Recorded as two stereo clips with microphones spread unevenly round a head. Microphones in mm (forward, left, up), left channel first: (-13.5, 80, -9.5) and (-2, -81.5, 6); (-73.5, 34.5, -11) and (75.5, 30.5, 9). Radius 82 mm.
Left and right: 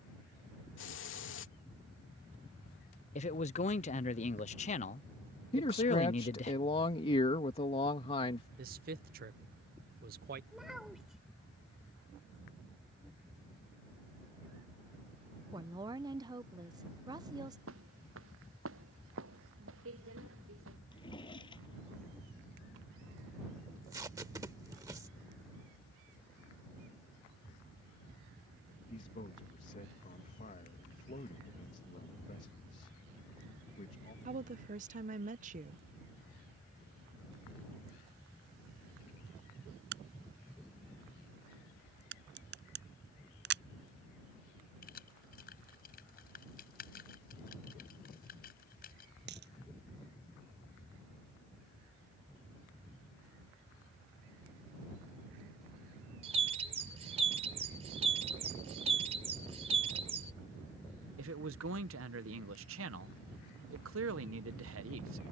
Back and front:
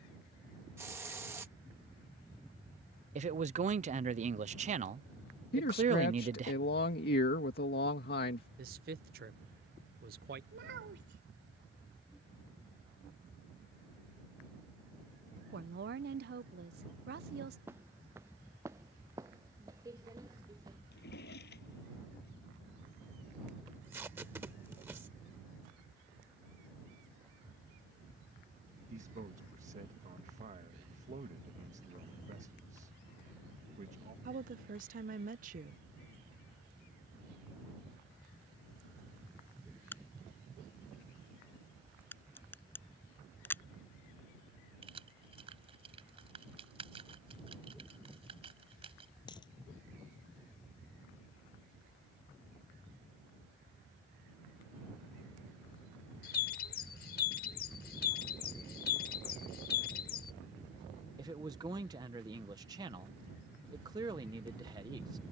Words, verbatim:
If it was going to enter the English Channel, Peter it clearly needed to... a long ear with a long hind. This fifth trip was quite... Forlorn and hopeless, Rossiel's... These boats were set on fire and floated against the other vessels, which all... How about the first time I met you? If it was going to enter the English Channel, it clearly needed to head east.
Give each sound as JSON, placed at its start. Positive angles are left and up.
{"t": 0.8, "sound": "a hiss", "azimuth_deg": 75}
{"t": 3.1, "sound": "a man speaking", "azimuth_deg": 45}
{"t": 5.5, "sound": "a man speaking", "azimuth_deg": 155}
{"t": 8.6, "sound": "a man speaking", "azimuth_deg": -45}
{"t": 10.5, "sound": "a child speaking", "azimuth_deg": 0}
{"t": 15.5, "sound": "a woman speaking", "azimuth_deg": -20}
{"t": 17.7, "sound": "footsteps", "azimuth_deg": -80}
{"t": 20.9, "sound": "a drawer", "azimuth_deg": 160}
{"t": 23.7, "sound": "tape being pulled", "azimuth_deg": -50}
{"t": 28.9, "sound": "a man speaking", "azimuth_deg": 40}
{"t": 34.2, "sound": "a woman speaking", "azimuth_deg": -40}
{"t": 39.9, "sound": "a crack", "azimuth_deg": -100}
{"t": 44.8, "sound": "keys jangling", "azimuth_deg": 50}
{"t": 49.3, "sound": "a dropped coin", "azimuth_deg": -115}
{"t": 56.2, "sound": "a bird", "azimuth_deg": -140}
{"t": 61.2, "sound": "a man speaking", "azimuth_deg": -70}